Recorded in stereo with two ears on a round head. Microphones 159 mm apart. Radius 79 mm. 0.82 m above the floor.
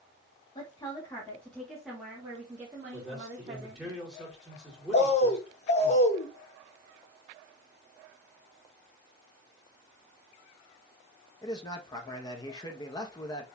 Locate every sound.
0.6 s a woman speaking: 25° left (ahead or behind), 1.6 m; by 3.9 s 35° right (ahead or behind), 2 m
2.9 s a man speaking: 5° right (ahead or behind), 2.5 m
4.9 s a bird: 40° left (ahead or behind), 0.9 m
11.4 s a man speaking: 25° left (ahead or behind), 0.7 m